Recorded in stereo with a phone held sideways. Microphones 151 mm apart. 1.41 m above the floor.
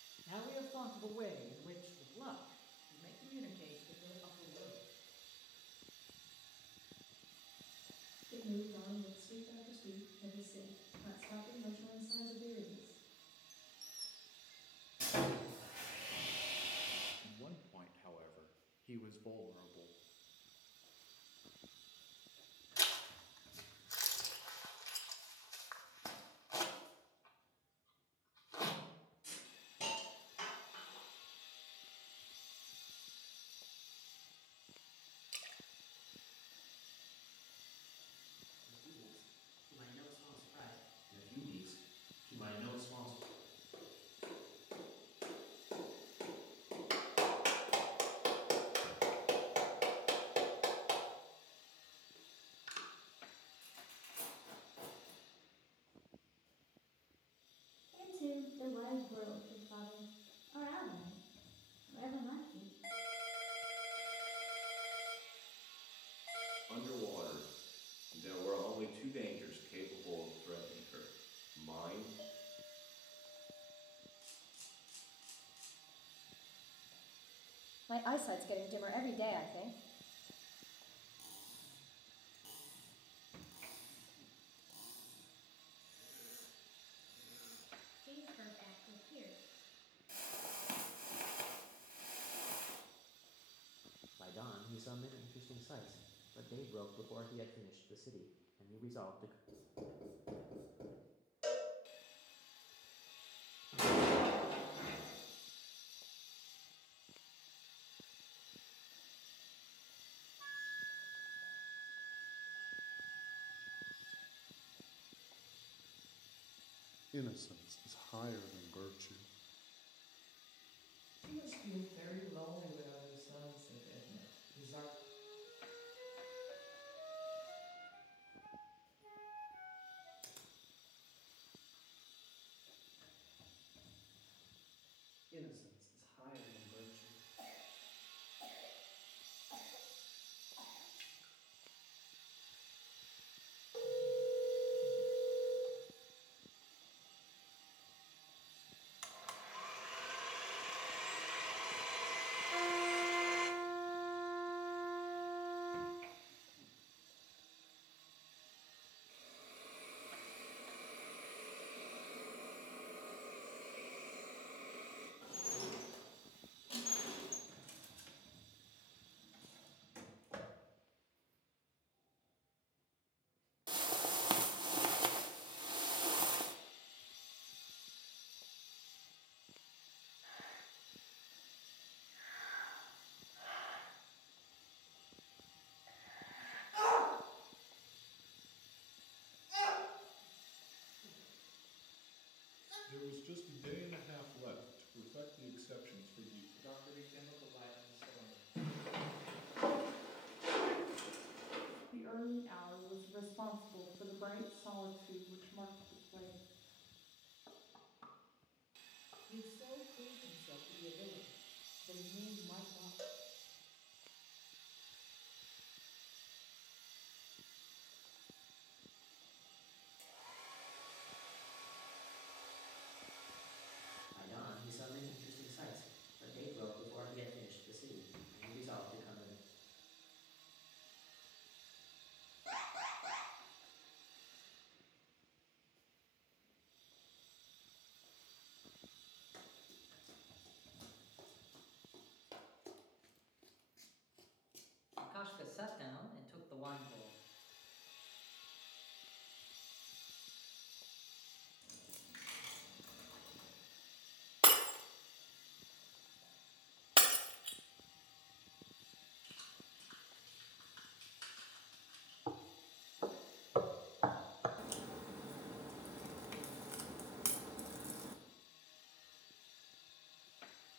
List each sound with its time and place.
0.3 s a man speaking: 50° left (ahead or behind), 1.1 m; by 4.8 s 15° right (ahead or behind), 3 m
4.5 s a cowbell: 50° right (ahead or behind), 4 m
8.3 s a woman speaking: 75° left (ahead or behind), 4.5 m
12.1 s a squeak: centre (ahead or behind), 2 m
15.0 s sawing: 65° left (ahead or behind), 2 m
17.2 s a man speaking: 60° left (ahead or behind), 0.7 m
22.8 s a zipper: 20° left (ahead or behind), 0.8 m
29.2 s a hiss: 55° left (ahead or behind), 2.5 m
35.3 s a splash: 60° right (ahead or behind), 0.8 m
38.7 s a man speaking: 45° left (ahead or behind), 3.5 m
41.1 s a man speaking: 60° left (ahead or behind), 4 m
43.2 s a clap: 65° left (ahead or behind), 3 m
46.9 s a clap: 55° right (ahead or behind), 1.3 m
53.6 s tearing paper: 80° left, 4 m
57.9 s a woman speaking: 40° left (ahead or behind), 3 m
62.8 s a ringtone: 15° right (ahead or behind), 4 m
66.7 s a man speaking: 5° left (ahead or behind), 2.5 m
72.2 s a clink: 60° left (ahead or behind), 1.5 m
74.2 s a camera shutter: 45° left (ahead or behind), 4.5 m
77.9 s a woman speaking: 30° left (ahead or behind), 0.6 m
81.2 s cutlery clinking: 45° left (ahead or behind), 1.0 m
88.0 s a woman speaking: 70° right (ahead or behind), 1.8 m
90.1 s a whoosh: 65° right (ahead or behind), 1.1 m
94.2 s a man speaking: 20° left (ahead or behind), 0.6 m
99.5 s writing: 35° right (ahead or behind), 4 m
101.4 s a cowbell: 10° left (ahead or behind), 1.7 m
103.7 s a door slam: 40° left (ahead or behind), 3 m
110.4 s a flute: 20° right (ahead or behind), 1.3 m
117.1 s a man speaking: 25° left (ahead or behind), 0.5 m
121.2 s a woman speaking: 45° right (ahead or behind), 4 m
124.9 s a flute: 55° right (ahead or behind), 0.8 m
130.2 s a finger snap: 35° right (ahead or behind), 1.1 m
135.3 s a man speaking: 5° left (ahead or behind), 3.5 m
137.4 s a cough: 80° left, 2 m
141.0 s a splash: 5° right (ahead or behind), 1.2 m
143.7 s a phone ringing: 50° left (ahead or behind), 2.5 m
149.0 s a blender: 5° right (ahead or behind), 0.8 m
152.5 s a trumpet: 10° right (ahead or behind), 0.8 m
159.1 s a hiss: 60° right (ahead or behind), 1.2 m
165.2 s dishes clattering: 40° left (ahead or behind), 1.1 m
167.5 s a drawer: 15° right (ahead or behind), 1.5 m
173.7 s a whoosh: 30° right (ahead or behind), 0.5 m
180.2 s breathing: 40° right (ahead or behind), 1.8 m
186.7 s a shout: 60° left (ahead or behind), 3 m
192.9 s a man speaking: 65° right (ahead or behind), 1.3 m
196.5 s a man speaking: 65° left (ahead or behind), 3 m
198.6 s a zipper: 5° left (ahead or behind), 2.5 m
201.9 s a woman speaking: 45° left (ahead or behind), 0.9 m
207.5 s knocking: 25° left (ahead or behind), 1.4 m
209.3 s a woman speaking: 40° right (ahead or behind), 2.0 m
213.0 s a cowbell: centre (ahead or behind), 0.9 m
220.0 s a hair dryer: 20° left (ahead or behind), 3 m
224.1 s a man speaking: 85° left, 3.5 m
228.3 s whispering: 45° left (ahead or behind), 1.4 m
232.4 s an alarm: 60° left (ahead or behind), 3 m
239.3 s running footsteps: 50° right (ahead or behind), 4.5 m; by 245.8 s 50° left (ahead or behind), 3 m
245.0 s a man speaking: 5° left (ahead or behind), 2.5 m
251.6 s a dropped coin: 40° left (ahead or behind), 3 m
254.4 s breaking glass: 35° right (ahead or behind), 0.7 m
259.2 s keys jangling: 25° left (ahead or behind), 2 m
262.3 s knocking: 45° right (ahead or behind), 0.5 m
264.6 s a crack: 15° right (ahead or behind), 0.7 m